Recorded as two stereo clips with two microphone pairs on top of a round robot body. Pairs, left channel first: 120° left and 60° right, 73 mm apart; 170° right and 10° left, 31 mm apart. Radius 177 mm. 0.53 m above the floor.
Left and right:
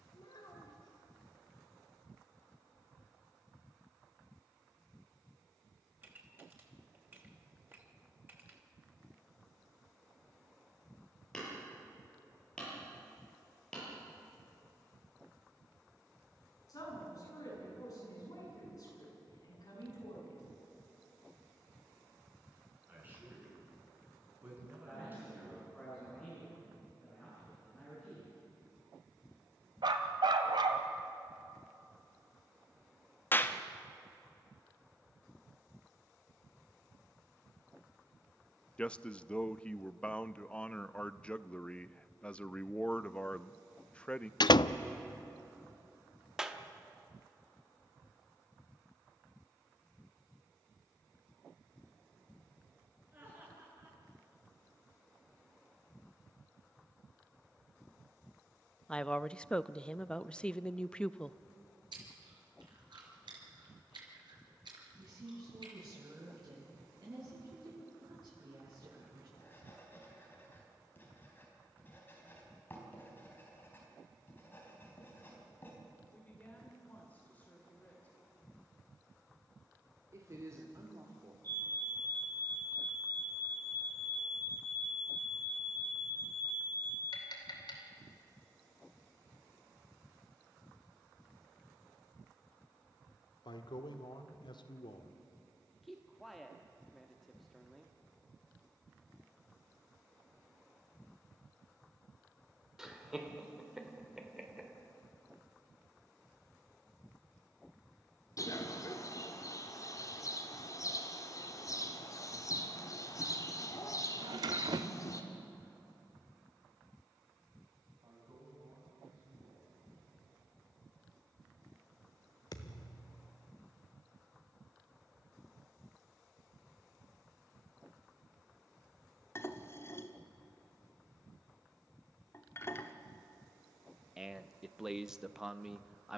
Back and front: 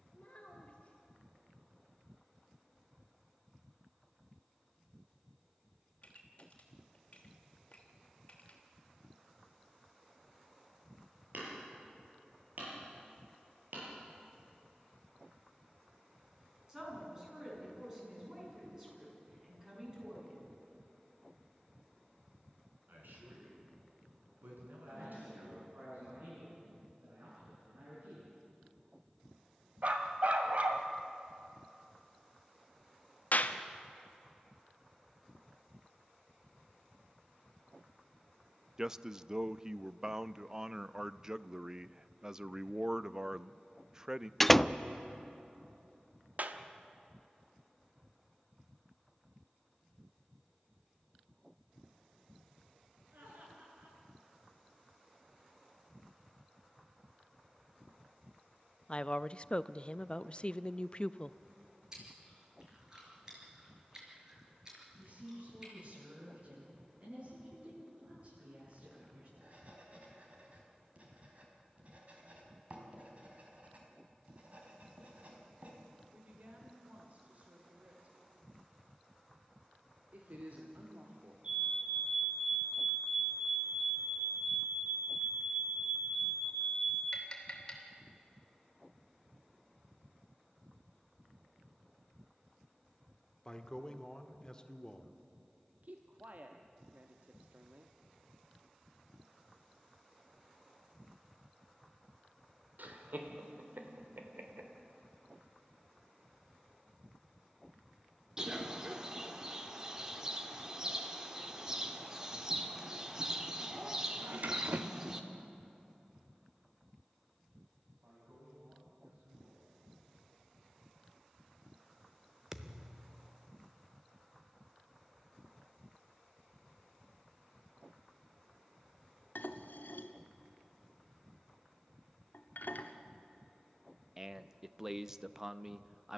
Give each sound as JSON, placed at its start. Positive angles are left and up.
{"t": 0.1, "sound": "a child speaking", "azimuth_deg": 145, "distance_m": 2.5}
{"t": 6.0, "sound": "a pop", "azimuth_deg": -115, "distance_m": 3.0}
{"t": 11.3, "sound": "hammering", "azimuth_deg": 45, "distance_m": 7.5}
{"t": 16.7, "sound": "a woman speaking", "azimuth_deg": 80, "distance_m": 8.5}
{"t": 22.9, "sound": "a man speaking", "azimuth_deg": 5, "distance_m": 7.5}
{"t": 24.7, "sound": "a man speaking", "azimuth_deg": 40, "distance_m": 8.5}
{"t": 29.8, "sound": "a dog barking", "azimuth_deg": -35, "distance_m": 1.5}
{"t": 33.3, "sound": "a clap", "azimuth_deg": 180, "distance_m": 1.3}
{"t": 38.8, "sound": "a man speaking", "azimuth_deg": 45, "distance_m": 0.7}
{"t": 44.4, "sound": "a door slam", "azimuth_deg": 105, "distance_m": 0.5}
{"t": 46.4, "sound": "a clap", "azimuth_deg": 15, "distance_m": 1.4}
{"t": 53.1, "sound": "laughter", "azimuth_deg": 0, "distance_m": 9.5}
{"t": 58.9, "sound": "a woman speaking", "azimuth_deg": -160, "distance_m": 0.6}
{"t": 61.9, "sound": "chewing", "azimuth_deg": -55, "distance_m": 5.0}
{"t": 65.0, "sound": "a woman speaking", "azimuth_deg": -30, "distance_m": 9.5}
{"t": 69.4, "sound": "writing", "azimuth_deg": 55, "distance_m": 4.5}
{"t": 76.1, "sound": "a woman speaking", "azimuth_deg": 50, "distance_m": 3.0}
{"t": 80.1, "sound": "a woman speaking", "azimuth_deg": -15, "distance_m": 2.0}
{"t": 81.4, "sound": "a fire alarm", "azimuth_deg": 60, "distance_m": 7.0}
{"t": 87.1, "sound": "tapping", "azimuth_deg": 125, "distance_m": 3.0}
{"t": 93.5, "sound": "a man speaking", "azimuth_deg": 125, "distance_m": 1.6}
{"t": 95.8, "sound": "a man speaking", "azimuth_deg": 30, "distance_m": 1.3}
{"t": 102.8, "sound": "laughter", "azimuth_deg": 20, "distance_m": 3.0}
{"t": 108.4, "sound": "a bird", "azimuth_deg": 80, "distance_m": 1.8}
{"t": 114.2, "sound": "a drawer", "azimuth_deg": -25, "distance_m": 0.6}
{"t": 118.0, "sound": "a man speaking", "azimuth_deg": -20, "distance_m": 5.0}
{"t": 122.5, "sound": "a thud", "azimuth_deg": 85, "distance_m": 0.8}
{"t": 129.3, "sound": "dishes clattering", "azimuth_deg": 175, "distance_m": 1.2}
{"t": 134.2, "sound": "a man speaking", "azimuth_deg": -10, "distance_m": 0.9}